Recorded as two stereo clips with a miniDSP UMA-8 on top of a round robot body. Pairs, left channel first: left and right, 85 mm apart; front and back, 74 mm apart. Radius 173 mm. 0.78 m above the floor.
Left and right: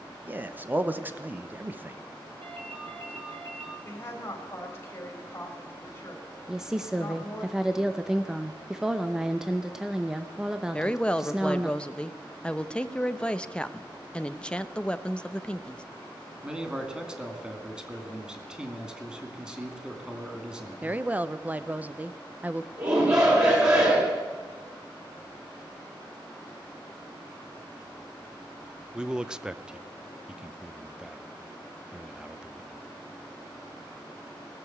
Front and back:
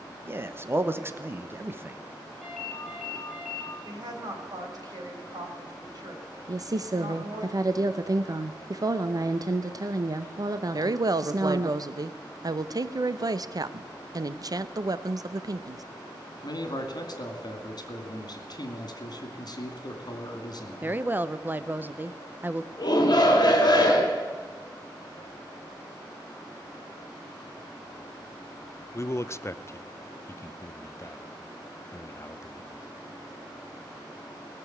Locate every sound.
0.3 s a man speaking: 145° right, 1.2 m
2.4 s a ringtone: 80° right, 4 m
3.9 s a woman speaking: 150° left, 3.5 m
6.5 s a woman speaking: 170° right, 0.9 m
10.7 s a woman speaking: 165° left, 0.9 m
16.4 s a man speaking: 10° right, 2.5 m
20.8 s a woman speaking: 145° right, 0.8 m
22.8 s a shout: 35° right, 3 m
28.9 s a man speaking: 15° right, 0.7 m